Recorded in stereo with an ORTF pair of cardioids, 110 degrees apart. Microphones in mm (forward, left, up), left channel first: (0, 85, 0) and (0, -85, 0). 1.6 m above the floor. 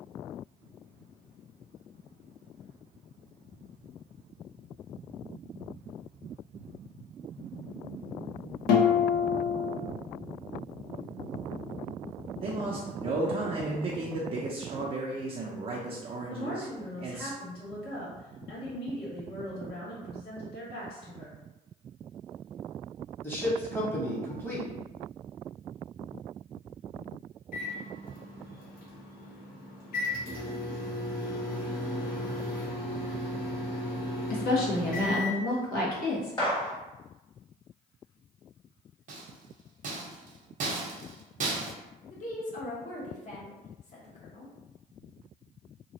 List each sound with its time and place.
8.7 s a guitar: 65° left, 0.7 m
12.4 s a man speaking: 35° right, 0.5 m
16.3 s a woman speaking: 70° left, 1.8 m
23.2 s a man speaking: 10° left, 1.1 m
27.5 s a microwave: 70° left, 0.9 m
34.3 s a woman speaking: 65° left, 1.3 m
36.4 s a gunshot: 25° left, 1.3 m
39.1 s a rattle: 50° right, 0.8 m
42.1 s a woman speaking: 45° left, 1.3 m